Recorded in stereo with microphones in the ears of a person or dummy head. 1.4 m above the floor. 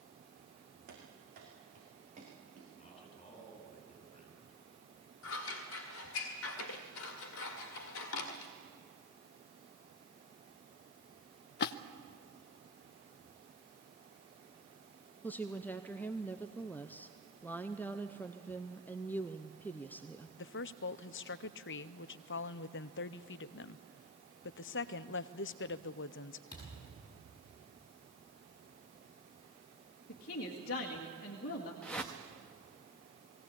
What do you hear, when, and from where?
0.9 s running footsteps: 60° right (ahead or behind), 6 m; by 2.6 s 40° right (ahead or behind), 7 m
2.8 s a man speaking: 25° left (ahead or behind), 7 m
5.2 s scissors: 65° left (ahead or behind), 1.9 m
11.6 s a splash: 50° left (ahead or behind), 0.7 m
15.2 s a woman speaking: 5° left (ahead or behind), 0.5 m
20.4 s a woman speaking: 50° left (ahead or behind), 0.5 m
26.5 s a thud: 15° left (ahead or behind), 7 m
30.1 s a woman speaking: 50° left (ahead or behind), 2 m
31.8 s a whoosh: 5° left (ahead or behind), 0.9 m